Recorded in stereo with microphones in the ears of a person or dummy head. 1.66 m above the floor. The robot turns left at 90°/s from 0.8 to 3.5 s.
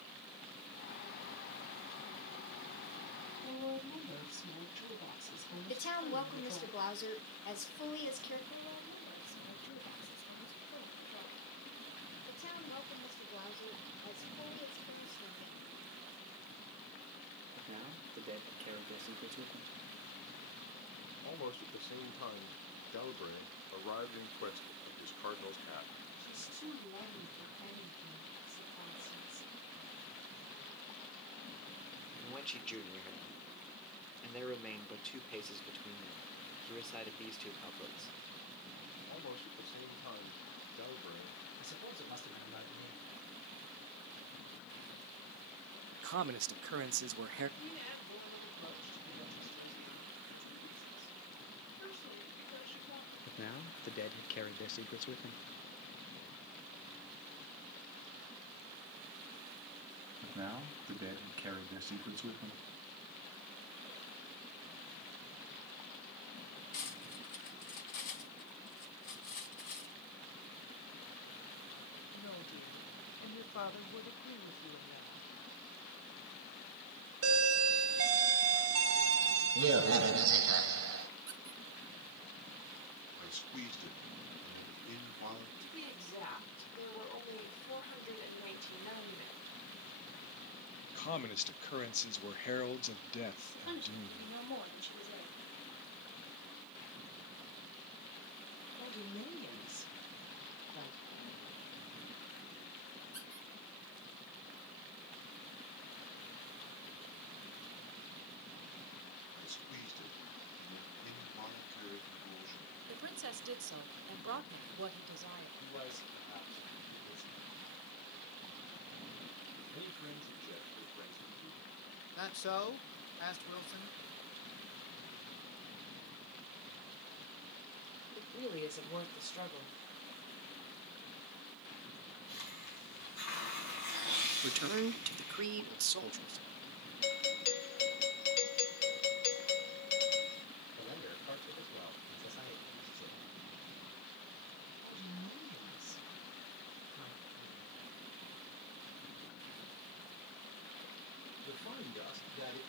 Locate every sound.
3.4 s a woman speaking: 35° left (ahead or behind), 5 m; by 6.7 s 45° left (ahead or behind), 5 m
5.7 s a woman speaking: 55° left (ahead or behind), 2 m
8.5 s a woman speaking: 45° left (ahead or behind), 3 m
12.3 s a woman speaking: 55° left (ahead or behind), 1.3 m
17.6 s a man speaking: 30° right (ahead or behind), 1.1 m
21.2 s a man speaking: 85° left, 1.1 m
26.2 s a woman speaking: 35° left (ahead or behind), 4 m
32.2 s a man speaking: 5° left (ahead or behind), 1.2 m
39.1 s a man speaking: 85° left, 1.5 m
41.6 s a man speaking: 75° left (ahead or behind), 5 m
45.9 s a man speaking: 65° right (ahead or behind), 0.6 m
47.6 s a woman speaking: 75° left (ahead or behind), 6 m
53.2 s a man speaking: 45° left (ahead or behind), 0.5 m
60.2 s a man speaking: 20° right (ahead or behind), 1.6 m
66.7 s cutlery clinking: 50° left (ahead or behind), 1.5 m
72.1 s a woman speaking: 80° left, 1.2 m
77.2 s a doorbell: 70° right (ahead or behind), 1.1 m
81.3 s a squeak: 15° right (ahead or behind), 1.3 m
83.1 s a man speaking: 80° left, 3.5 m
85.6 s a woman speaking: 55° left (ahead or behind), 7 m
90.8 s a man speaking: 40° left (ahead or behind), 1.0 m
93.5 s a woman speaking: 65° left (ahead or behind), 7.5 m
98.8 s a woman speaking: 65° left (ahead or behind), 7 m
103.1 s a squeak: 60° left (ahead or behind), 3.5 m
109.3 s a man speaking: 70° left (ahead or behind), 6.5 m
112.9 s a woman speaking: 75° right (ahead or behind), 1.0 m
115.6 s a man speaking: 50° left (ahead or behind), 7.5 m
119.7 s a man speaking: 45° left (ahead or behind), 6.5 m
122.2 s a man speaking: 75° left (ahead or behind), 0.7 m
128.2 s a woman speaking: 50° left (ahead or behind), 5 m
132.3 s a hiss: 55° left (ahead or behind), 2 m
134.4 s a man speaking: 85° right, 0.8 m
137.0 s a doorbell: 60° left (ahead or behind), 1.1 m
140.8 s a man speaking: 55° left (ahead or behind), 7.5 m
144.8 s a woman speaking: 75° left (ahead or behind), 5.5 m
151.4 s a man speaking: 45° left (ahead or behind), 4.5 m